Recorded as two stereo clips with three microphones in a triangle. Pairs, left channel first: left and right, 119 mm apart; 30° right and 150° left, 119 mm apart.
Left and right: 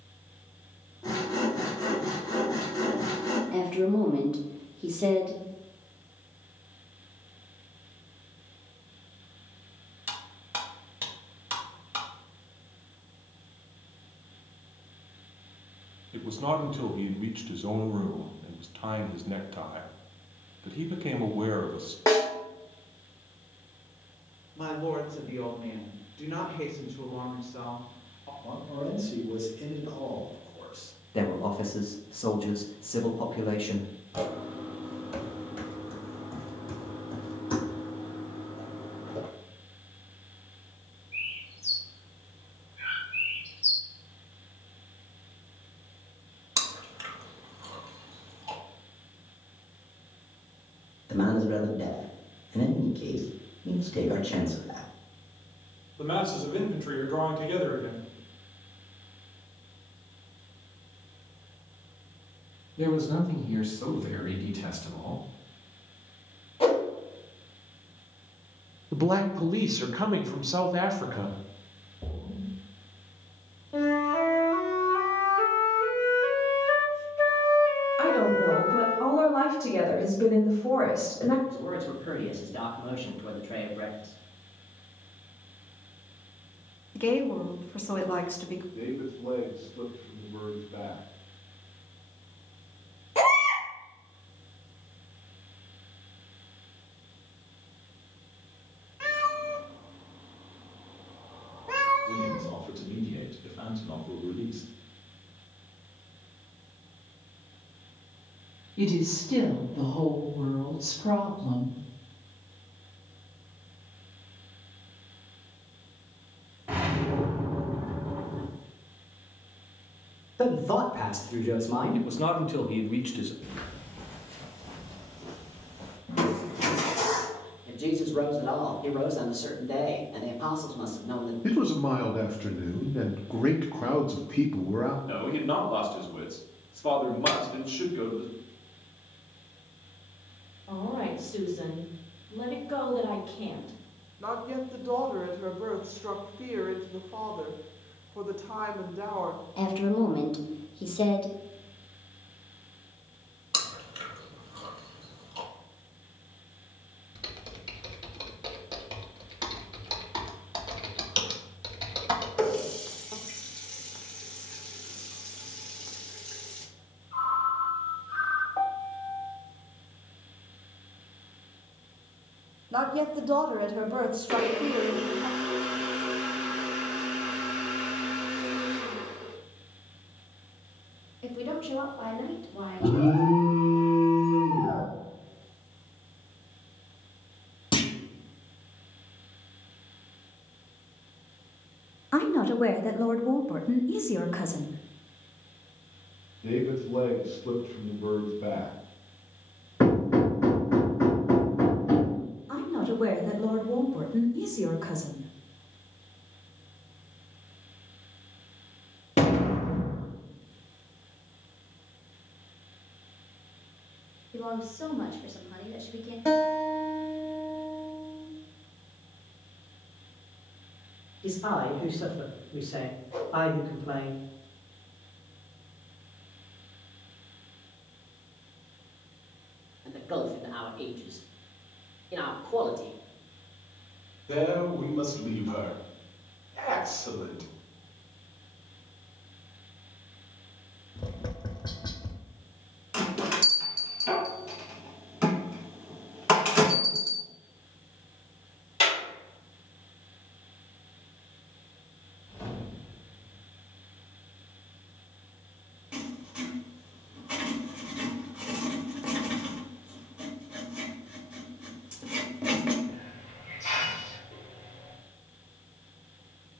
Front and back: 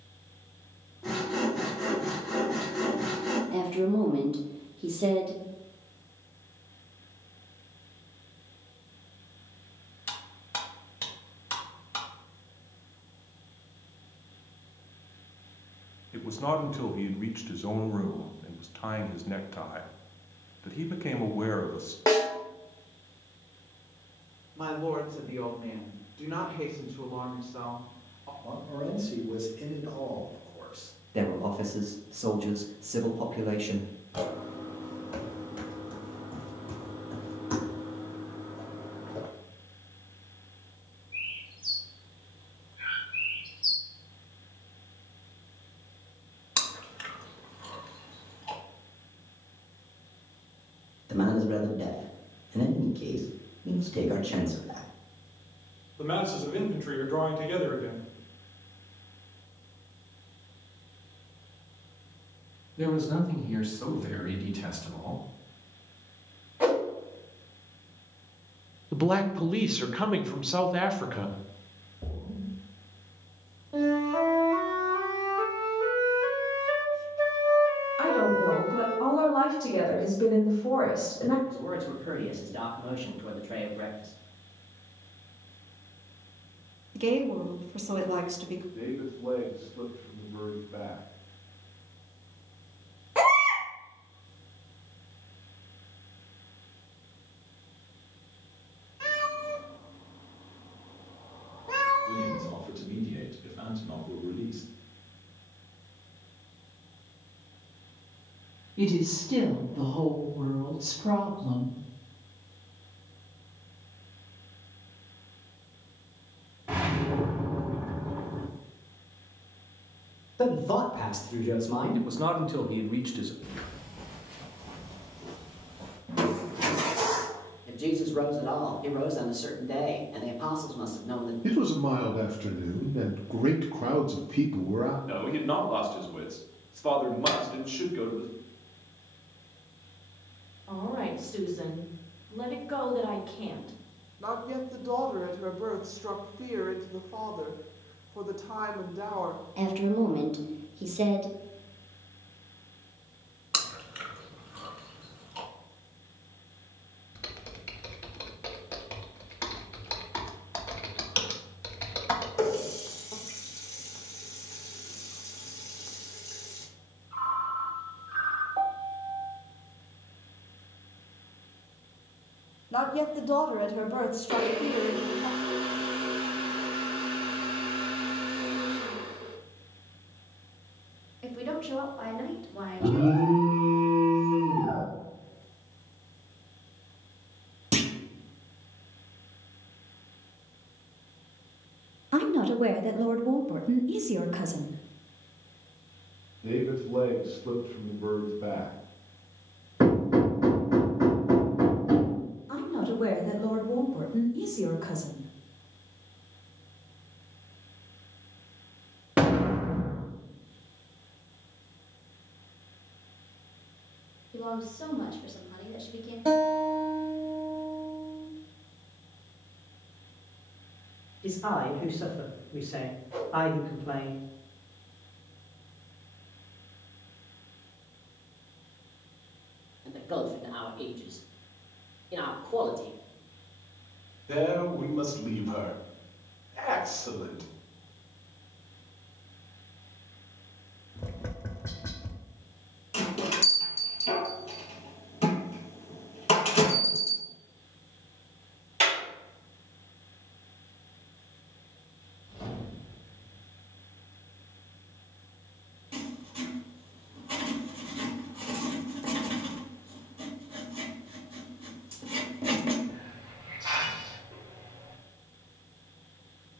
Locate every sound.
1.0 s sawing: 60° left, 1.1 m
3.5 s a woman speaking: 175° right, 0.8 m
10.1 s cutlery clinking: 60° right, 0.9 m
16.1 s a man speaking: 95° right, 0.6 m
22.1 s a snare drum: 30° left, 1.3 m
24.6 s a woman speaking: 110° left, 2.5 m
28.4 s a man speaking: 65° left, 1.9 m
31.1 s a man speaking: 130° left, 0.8 m
34.1 s footsteps: 145° right, 1.8 m; by 39.2 s 75° left, 3 m
41.1 s a bird: 105° left, 1.6 m
46.6 s chewing: 105° right, 1.0 m
51.1 s a man speaking: 120° left, 1.4 m
56.0 s a man speaking: 45° left, 1.6 m
62.8 s a man speaking: 65° left, 1.4 m
66.6 s a whoosh: 80° left, 1.1 m
68.9 s a man speaking: 130° right, 0.6 m
72.0 s a splash: 170° left, 0.9 m
73.7 s a flute: 135° left, 0.9 m
78.0 s a woman speaking: 25° left, 1.2 m
81.5 s a man speaking: 120° left, 1.7 m
87.0 s a woman speaking: 165° left, 0.7 m
88.7 s a man speaking: 80° left, 2 m
93.2 s a baby crying: 75° left, 1.6 m
99.0 s a cat meowing: 20° right, 1.1 m
102.1 s a man speaking: 135° left, 2.5 m
108.8 s a woman speaking: 120° left, 1.5 m
116.7 s a whoosh: 155° right, 1.2 m
120.4 s a man speaking: 20° left, 1.1 m
121.9 s a man speaking: 100° left, 0.8 m
123.4 s footsteps: 25° left, 1.6 m; by 126.0 s 130° left, 2.5 m
126.1 s crushing: 100° left, 1.8 m
127.7 s a woman speaking: 60° left, 1.8 m
131.4 s a man speaking: 165° left, 0.6 m
135.1 s a man speaking: 50° left, 1.5 m
137.2 s a microwave: 15° left, 0.7 m
140.7 s a woman speaking: 65° left, 1.9 m
144.2 s a woman speaking: 155° right, 0.7 m
149.6 s a woman speaking: 130° left, 0.8 m
153.5 s chewing: 135° right, 1.2 m
157.2 s typing on a keyboard: 95° right, 0.7 m
162.4 s a running tap: 15° left, 0.8 m
167.1 s a ringtone: 70° left, 2.5 m
168.6 s a piano: 150° left, 0.5 m
172.7 s a woman speaking: 55° right, 0.6 m
174.3 s a blender: 170° right, 0.8 m
181.2 s a woman speaking: 55° left, 1.3 m
182.8 s an alarm: 115° left, 2 m
187.7 s a clunk: 135° left, 0.6 m
192.1 s a woman speaking: 160° left, 0.6 m
196.4 s a man speaking: 105° left, 1.6 m
199.8 s hammering: 130° left, 1.0 m
202.5 s a woman speaking: 30° left, 1.5 m
209.2 s an explosion: 75° left, 1.0 m
214.3 s a woman speaking: 20° left, 1.2 m
216.2 s a guitar: 150° left, 1.1 m
221.2 s a man speaking: 45° left, 1.6 m
223.1 s a whoosh: 75° left, 2 m
229.8 s a man speaking: 175° right, 1.0 m
234.3 s a man speaking: 125° left, 2 m
241.0 s tapping: 35° left, 0.5 m
242.9 s a bell: 10° right, 1.2 m
248.8 s a clap: 125° left, 2.5 m
252.3 s a whoosh: 20° left, 1.4 m
255.9 s writing: 170° right, 1.0 m
262.8 s a hiss: 100° left, 1.0 m